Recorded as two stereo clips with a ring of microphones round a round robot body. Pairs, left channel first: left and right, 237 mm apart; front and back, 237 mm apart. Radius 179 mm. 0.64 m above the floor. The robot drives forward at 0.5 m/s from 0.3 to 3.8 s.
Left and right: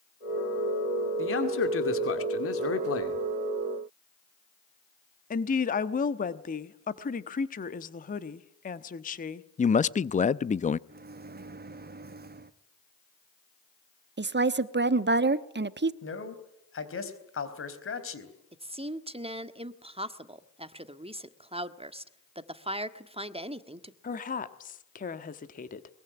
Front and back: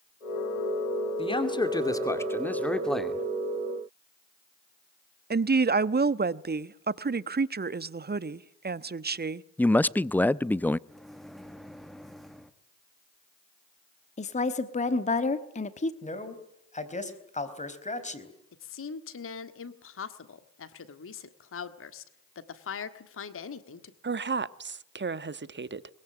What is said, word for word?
The answer to this question is very plain. Indeed, I will wed thee. A pretty creature is the hoodie, answered she. You must be glad to be going. A slice of bread and butter and a piece... No, I guess I'll first scratch you. It seemed to Nan impossible, after the recent cloudburst, that the fire could find anything to... Perhaps, Kara hesitated.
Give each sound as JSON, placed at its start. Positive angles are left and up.
{"t": 1.2, "sound": "a man speaking", "azimuth_deg": 65, "distance_m": 2.5}
{"t": 5.3, "sound": "a woman speaking", "azimuth_deg": 140, "distance_m": 0.9}
{"t": 9.6, "sound": "a man speaking", "azimuth_deg": 75, "distance_m": 0.6}
{"t": 10.9, "sound": "a microwave", "azimuth_deg": -90, "distance_m": 1.0}
{"t": 14.2, "sound": "a woman speaking", "azimuth_deg": -55, "distance_m": 1.2}
{"t": 16.0, "sound": "a man speaking", "azimuth_deg": 60, "distance_m": 4.0}
{"t": 18.5, "sound": "a woman speaking", "azimuth_deg": -25, "distance_m": 1.6}
{"t": 24.0, "sound": "a woman speaking", "azimuth_deg": 145, "distance_m": 1.0}